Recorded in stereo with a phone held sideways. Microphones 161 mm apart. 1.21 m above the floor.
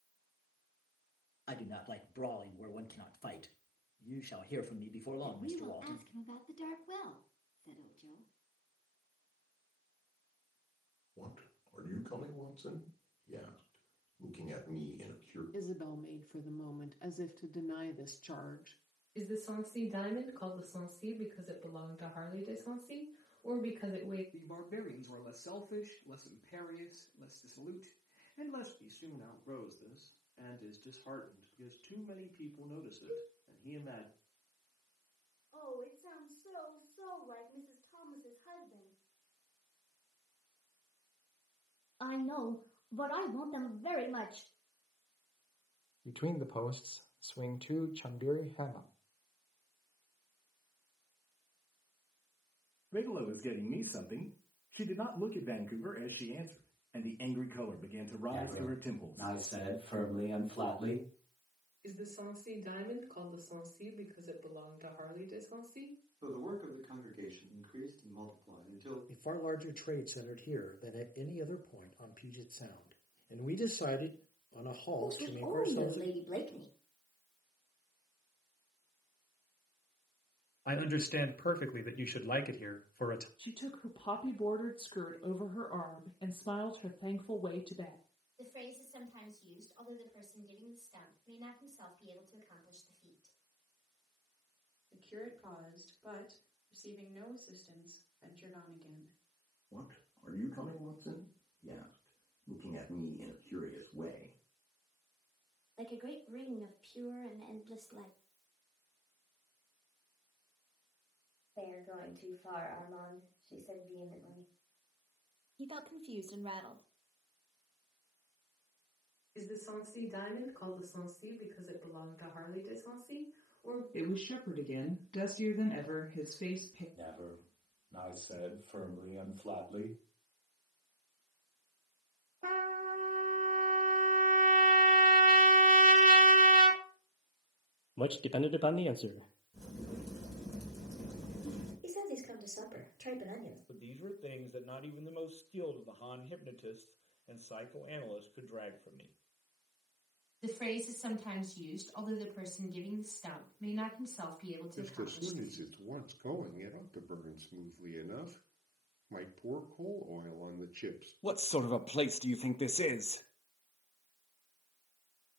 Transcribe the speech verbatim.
I do not like brawling where one cannot fight. You shall hear from me before long, Mister Walton. We will ask him about the Dark Well, said Ojo. What? Are you coming, Watson? He asked, looking at me in a curious... Isabel made for the moment as if to deny this charge. Is the Sancy diamond called the Sancy because it belonged to Harley de Sancy, or because it weighed... The barbarians were less selfish, less imperious, less dissolute, and Leslie soon outgrows this, and is disheartened because too many people notice it, and he imagined... Oh, it sounds so, so like Missus Thomas's husband. I know, but I want them very much. Between the posts swing two Chambiri hammer. Bigelow is getting me something. She did not look at Vancouver as she answered, and the angry color began to rise to her temples. I said, firmly and flatly. Is the Sancy diamond called the Sancy because it belonged to Harley de Sancy? So the work of the congregation increased and multiplied until... A far larger trade centered here than at any other point on Puget Sound. And we decided on a halt to make ourselves... Lady Blakeney. I understand perfectly that you should like it here, for it... She took her poppy-bordered skirt over her arm and smiled her thankful way to bed. The phrase is sometimes used, although the person giving the stump may not himself be able to accomplish the feat. The curate paused, but, receiving no assistance, ventured on again. What? Are you coming, Watson? He asked, looking at me in a curious way. Like a great ring of pure and endless light. They are going too far, Armand, she said vehemently. He felt confused and rattled. Is the Sancy diamond called the Sancy because it belonged to Harley de Sancy, or... It was Shepard again, dustier than ever, his face picked... Never, I said firmly and flatly. Much depended upon the answer. He says he's come to supper, tripe and onions. But these were things that not even the most skilled of the Han hypnotists and psychoanalysts could drag from me. The phrase is sometimes used, although the person giving the stump may not himself be able to accomplish it. As soon as it's once going, it ought to burn smoothly enough. Might pour coal oil on the chips. What sort of a place do you think this is?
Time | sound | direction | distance
1.5 | a man speaking | 75° left (ahead or behind) | 1.0 m
5.2 | a woman speaking | 55° left (ahead or behind) | 1.7 m
11.2 | a man speaking | 45° left (ahead or behind) | 3 m
15.5 | a woman speaking | 60° left (ahead or behind) | 0.7 m
19.1 | a woman speaking | centre (ahead or behind) | 5.5 m
24.3 | a man speaking | 90° left | 1.1 m
28.8 | a woman speaking | 70° left (ahead or behind) | 2.5 m
33.1 | a cowbell | 50° left (ahead or behind) | 5 m
35.5 | a woman speaking | 55° left (ahead or behind) | 3 m
42.0 | a woman speaking | 35° left (ahead or behind) | 0.9 m
46.0 | a man speaking | 35° left (ahead or behind) | 0.8 m
52.9 | a man speaking | 10° left (ahead or behind) | 1.7 m
58.3 | a man speaking | 35° left (ahead or behind) | 5.5 m
61.8 | a woman speaking | 60° right (ahead or behind) | 2.5 m
66.2 | a man speaking | 30° right (ahead or behind) | 3.5 m
69.1 | a man speaking | 60° left (ahead or behind) | 0.9 m
75.0 | a woman speaking | 50° left (ahead or behind) | 3 m
80.7 | a man speaking | 70° left (ahead or behind) | 1.0 m
83.4 | a woman speaking | 30° left (ahead or behind) | 0.9 m
88.4 | a woman speaking | 20° right (ahead or behind) | 5.5 m
94.9 | a woman speaking | 5° right (ahead or behind) | 4.5 m
99.7 | a man speaking | 25° left (ahead or behind) | 2.5 m
105.8 | a woman speaking | centre (ahead or behind) | 5 m
111.6 | a woman speaking | 25° left (ahead or behind) | 6 m
115.6 | a woman speaking | 35° right (ahead or behind) | 1.0 m
119.3 | a woman speaking | 20° left (ahead or behind) | 5.5 m
123.9 | a woman speaking | 60° left (ahead or behind) | 2 m
127.0 | a man speaking | 35° right (ahead or behind) | 4 m
132.4 | a trumpet | 55° right (ahead or behind) | 1.2 m
138.0 | a man speaking | 35° left (ahead or behind) | 0.5 m
139.5 | a crack | 45° left (ahead or behind) | 4 m
141.8 | a woman speaking | 60° right (ahead or behind) | 3.5 m
143.7 | a man speaking | 40° left (ahead or behind) | 0.9 m
150.4 | a woman speaking | centre (ahead or behind) | 6.5 m
154.8 | a man speaking | 70° right (ahead or behind) | 1.0 m
161.2 | a man speaking | 40° left (ahead or behind) | 0.5 m